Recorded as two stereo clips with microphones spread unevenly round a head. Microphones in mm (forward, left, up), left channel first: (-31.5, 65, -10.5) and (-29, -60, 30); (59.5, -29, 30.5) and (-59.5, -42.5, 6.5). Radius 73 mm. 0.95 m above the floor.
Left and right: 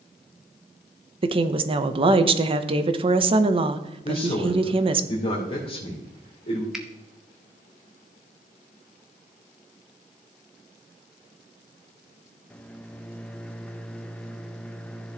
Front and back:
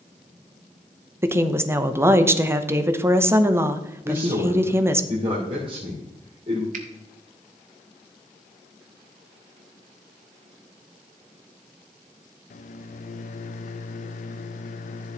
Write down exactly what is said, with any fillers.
The king was now obliged to have David for a son-in-law, but he hated him as did not vex me. It...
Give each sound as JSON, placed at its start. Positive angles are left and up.
{"t": 1.2, "sound": "a woman speaking", "azimuth_deg": -135, "distance_m": 0.9}
{"t": 4.0, "sound": "a man speaking", "azimuth_deg": 135, "distance_m": 2.5}
{"t": 6.7, "sound": "a finger snap", "azimuth_deg": -175, "distance_m": 1.5}
{"t": 12.5, "sound": "a microwave", "azimuth_deg": 20, "distance_m": 0.5}